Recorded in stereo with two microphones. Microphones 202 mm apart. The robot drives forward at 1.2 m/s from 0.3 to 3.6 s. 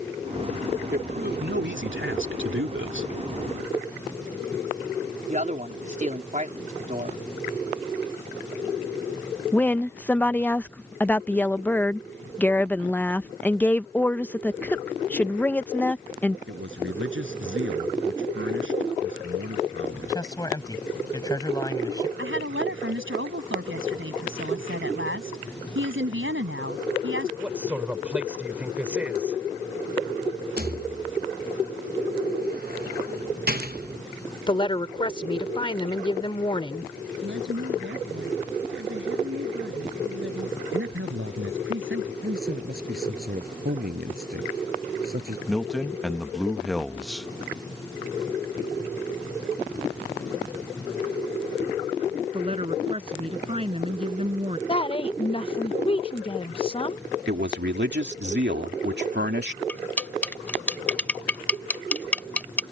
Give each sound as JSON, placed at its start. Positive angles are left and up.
{"t": 0.9, "sound": "a man speaking", "side_deg": -50}
{"t": 5.3, "sound": "a man speaking", "side_deg": -40}
{"t": 9.5, "sound": "a woman speaking", "side_deg": 10}
{"t": 16.5, "sound": "a man speaking", "side_deg": -75}
{"t": 20.0, "sound": "a man speaking", "side_deg": 20}
{"t": 22.2, "sound": "a woman speaking", "side_deg": -80}
{"t": 27.4, "sound": "a man speaking", "side_deg": -5}
{"t": 30.6, "sound": "a rattle", "side_deg": -50}
{"t": 34.5, "sound": "a woman speaking", "side_deg": 25}
{"t": 37.2, "sound": "a woman speaking", "side_deg": -70}
{"t": 40.7, "sound": "a man speaking", "side_deg": -80}
{"t": 42.2, "sound": "a man speaking", "side_deg": -50}
{"t": 45.5, "sound": "a man speaking", "side_deg": 0}
{"t": 52.3, "sound": "a woman speaking", "side_deg": -30}
{"t": 54.7, "sound": "a woman speaking", "side_deg": 25}
{"t": 57.3, "sound": "a man speaking", "side_deg": -60}
{"t": 59.7, "sound": "cutlery clinking", "side_deg": 5}